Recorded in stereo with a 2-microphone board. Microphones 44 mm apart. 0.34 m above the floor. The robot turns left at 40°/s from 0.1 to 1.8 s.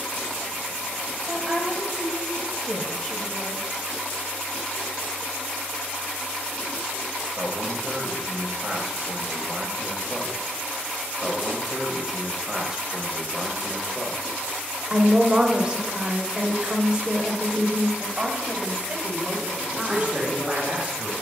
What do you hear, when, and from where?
1.3 s a woman speaking: 5° right (ahead or behind), 1.2 m; by 3.6 s 10° left (ahead or behind), 1.2 m
7.4 s a man speaking: centre (ahead or behind), 1.3 m
11.2 s a man speaking: 10° right (ahead or behind), 1.1 m
14.9 s a woman speaking: 20° right (ahead or behind), 0.9 m
18.0 s a woman speaking: 20° right (ahead or behind), 1.8 m
19.7 s a man speaking: 25° right (ahead or behind), 1.8 m